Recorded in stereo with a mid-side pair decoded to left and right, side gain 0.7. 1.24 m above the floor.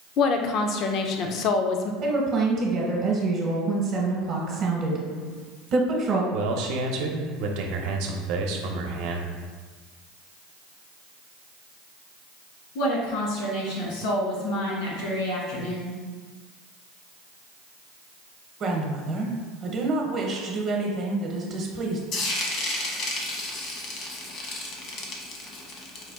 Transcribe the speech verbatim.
What a consternation of soul was... They were playing together as usual when seven o'clock sounded. The patrol... Well, she answered, lifting her handsome face from her hand. What a consternation of soul was mine that dreary afternoon. Grandmother, I do not wish to do anything that is displeasing.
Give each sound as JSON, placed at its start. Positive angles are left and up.
{"t": 0.2, "sound": "a woman speaking", "azimuth_deg": 50, "distance_m": 0.6}
{"t": 2.0, "sound": "a woman speaking", "azimuth_deg": -50, "distance_m": 1.0}
{"t": 6.3, "sound": "a man speaking", "azimuth_deg": -70, "distance_m": 0.8}
{"t": 12.8, "sound": "a woman speaking", "azimuth_deg": 70, "distance_m": 1.5}
{"t": 18.6, "sound": "a woman speaking", "azimuth_deg": -40, "distance_m": 0.9}
{"t": 22.1, "sound": "frying", "azimuth_deg": 50, "distance_m": 1.0}